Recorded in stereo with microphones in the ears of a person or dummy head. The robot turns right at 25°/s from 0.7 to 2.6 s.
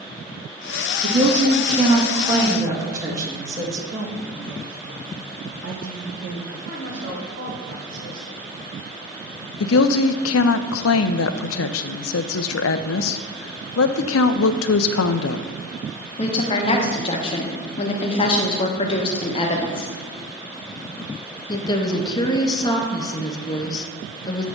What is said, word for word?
But the audience cannot find the attraction, so it's a problem. The guilty cannot claim that protection, said Sister Agnes. Let the Count look to his conduct. We took our next objection when the confessions were produced in evidence. Yet there was a curious softness in his voice that was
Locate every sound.
1.0 s a woman speaking: 55° right, 1.8 m; by 3.8 s 15° right, 1.8 m
3.9 s a woman speaking: 65° right (ahead or behind), 1.6 m
6.5 s a man speaking: 65° right (ahead or behind), 3.5 m
9.6 s a woman speaking: 80° left, 0.5 m
16.2 s a woman speaking: 30° left (ahead or behind), 1.1 m
21.5 s a woman speaking: 25° left (ahead or behind), 0.9 m